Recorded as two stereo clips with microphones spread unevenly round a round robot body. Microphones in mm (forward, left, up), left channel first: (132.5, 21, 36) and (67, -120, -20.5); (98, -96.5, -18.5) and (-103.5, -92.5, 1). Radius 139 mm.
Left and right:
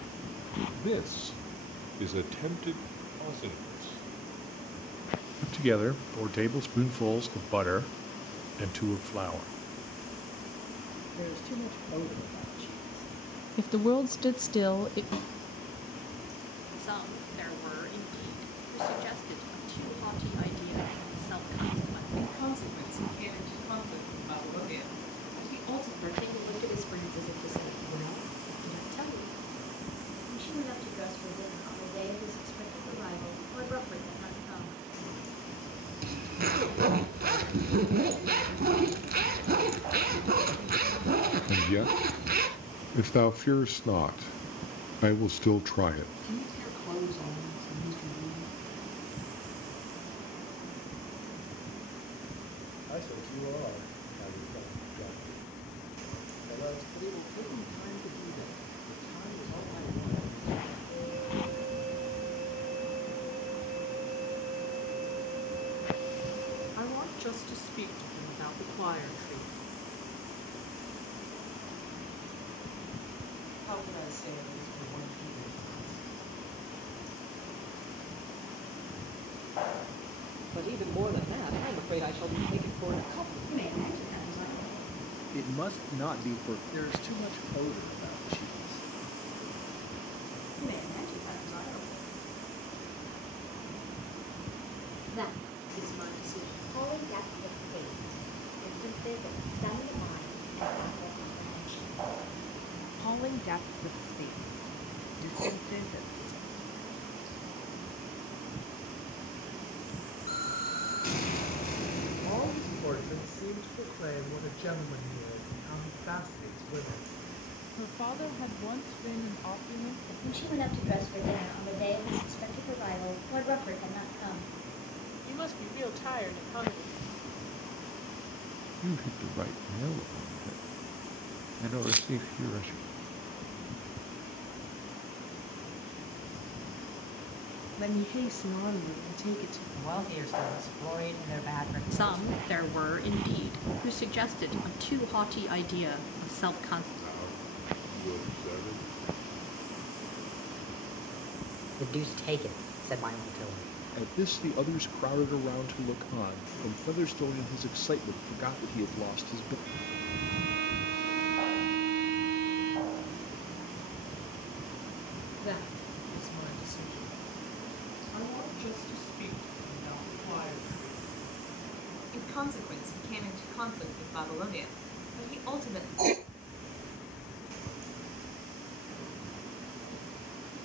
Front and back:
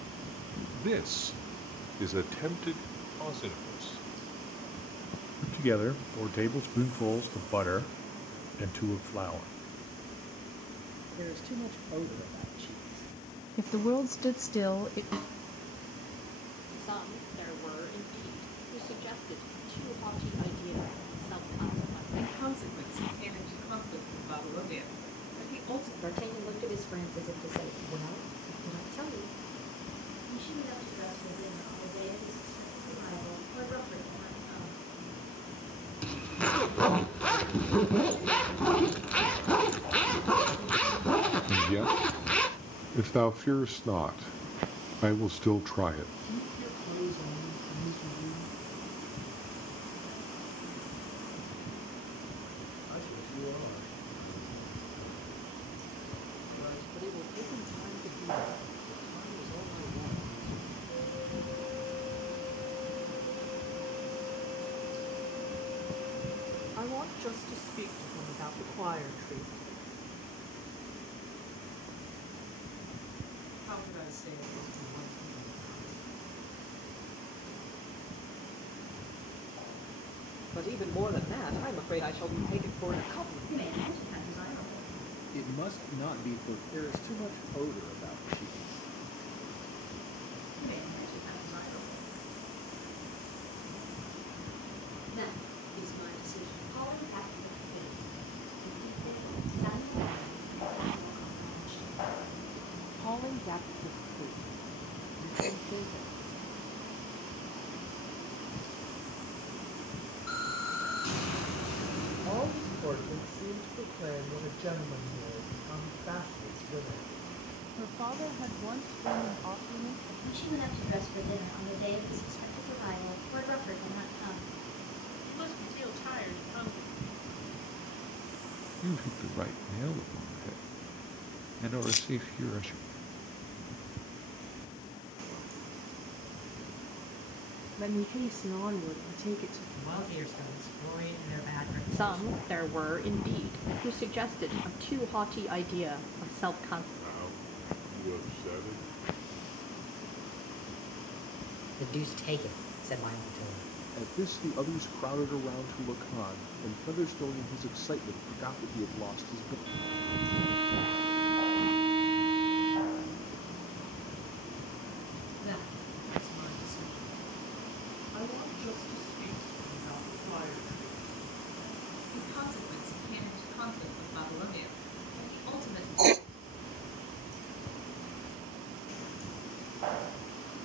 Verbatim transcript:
This is attempted positiveness. Put together four tablespoonfuls of butter and two of flour. There's too much odor about cheese. If the world stood still, it... Some there were, indeed, who suggested the too haughty idea of self-conflict and consequences and into conflict with Babylonia. But he ultimately... He looked at his friends as if to say, well, I cannot tell you. And she went up to dress for dinner on the day of his expected arrival, or abruptly had not come. And yet, if thou fearest not, I will still try it. Keep your clothes on, said Mister Reed. I suppose you are. But it will take him time to do that. The time is all I want, Mister I want just to speak to him about the choir tree. How could I say it is the one he would advise? But even more than that, I'm afraid I shall be taken for an accomplice. You may imagine that desire. It must not be for... There is too much odor about cheese. You may imagine how desirable. That is my decision. Polly laughed with haste, and with sudden eyes battle on cheek. Polly gasped with haste. All his portraits seemed to proclaim what a gentleman he is and how he fastens women. Her father had once been an opulent... When she went up to dress for dinner on the day of his expected arrival, Lord Rufford had not come. You must be real tired and hungry. You hit the right nail upon the head, and are as safe here as you... Let me hasten onward and take it to... While here still exploring in their bad reputation. Some there were, indeed, who suggested a too haughty idea of self-confidence. Now, you have said it. The deuce take it, said my Uncle Toby. At this the others crowded around to look on, and Featherstone in his excitement forgot that he had lost his book. That is my decision. I want just to speak to him about the choir tree. In consequence, he came into conflict with Babylonia, but he ultimately...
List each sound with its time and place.
0.8 s a man speaking: 130° left, 0.8 m; by 4.0 s 90° right, 2.5 m
5.4 s a man speaking: 60° right, 0.7 m
11.2 s a man speaking: 125° left, 1.1 m
13.6 s a woman speaking: 10° right, 0.7 m
15.1 s a snare drum: 100° left, 0.7 m
16.8 s a woman speaking: 65° left, 2 m
22.2 s a woman speaking: 55° left, 8.5 m
26.0 s a woman speaking: 85° left, 2.5 m
30.3 s a woman speaking: 25° right, 7.5 m
36.0 s a zipper: 85° right, 2 m
41.5 s a man speaking: 85° left, 0.6 m
46.2 s a woman speaking: 20° right, 4.5 m
52.9 s a man speaking: 35° left, 3 m
56.9 s a woman speaking: 105° left, 1.6 m
60.9 s a flute: 40° left, 8.5 m
66.8 s a woman speaking: 95° left, 1.6 m
73.7 s a woman speaking: 10° left, 6.5 m
80.5 s a man speaking: 70° right, 1.9 m
83.5 s a woman speaking: 30° left, 7 m
85.3 s a man speaking: 30° right, 0.9 m
86.7 s a man speaking: 70° left, 1.2 m
90.6 s a woman speaking: straight ahead, 6.5 m
95.1 s a woman speaking: 35° right, 8.5 m
96.7 s a woman speaking: 20° left, 2.5 m
103.0 s a woman speaking: 60° left, 1.1 m
105.3 s writing: 40° right, 1.9 m
110.3 s an explosion: 35° left, 4.5 m
112.2 s a woman speaking: 100° left, 1.9 m
117.8 s a woman speaking: 120° left, 0.5 m
120.2 s a woman speaking: 35° left, 5 m
125.2 s a woman speaking: 5° right, 2.5 m
128.8 s a man speaking: 85° right, 0.7 m
131.8 s keys jangling: 50° right, 0.5 m
137.8 s a woman speaking: 95° left, 1.2 m
139.8 s a man speaking: 10° right, 4.5 m
141.9 s a woman speaking: 90° left, 1.0 m
147.0 s a man speaking: 120° left, 1.1 m
151.8 s a man speaking: 45° right, 2.5 m
153.9 s a man speaking: 50° left, 0.5 m
159.7 s a violin: 115° right, 0.7 m
165.4 s a woman speaking: 40° left, 2 m
168.1 s a woman speaking: 50° left, 8.5 m
172.1 s a woman speaking: 20° right, 6.5 m
176.0 s writing: 140° right, 0.6 m